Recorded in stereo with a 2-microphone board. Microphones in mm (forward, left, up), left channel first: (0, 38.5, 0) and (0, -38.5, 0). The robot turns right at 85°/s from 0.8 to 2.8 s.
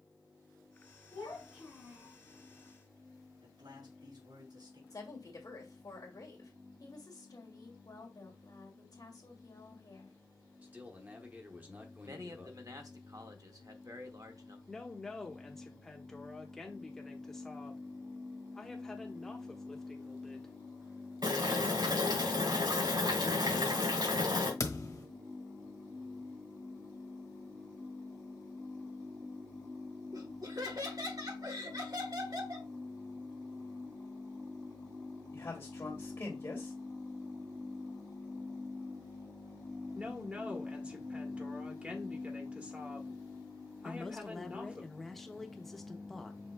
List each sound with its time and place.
1.1 s a child speaking: 125° left, 3 m; by 2.2 s 145° right, 3 m
3.4 s a man speaking: 70° right (ahead or behind), 4 m
4.9 s a woman speaking: 50° left (ahead or behind), 1.8 m
6.8 s a woman speaking: 55° left (ahead or behind), 1.7 m
10.6 s a man speaking: 20° right (ahead or behind), 1.1 m
12.0 s a man speaking: 45° right (ahead or behind), 1.0 m
14.7 s a woman speaking: 5° left (ahead or behind), 1.1 m
21.2 s boiling: 75° right (ahead or behind), 3.5 m
24.6 s a thud: 45° left (ahead or behind), 1.1 m
30.1 s laughter: 55° right (ahead or behind), 1.6 m
35.3 s a man speaking: 40° left (ahead or behind), 2.0 m
40.0 s a woman speaking: 15° right (ahead or behind), 1.2 m
43.8 s a man speaking: 5° left (ahead or behind), 0.7 m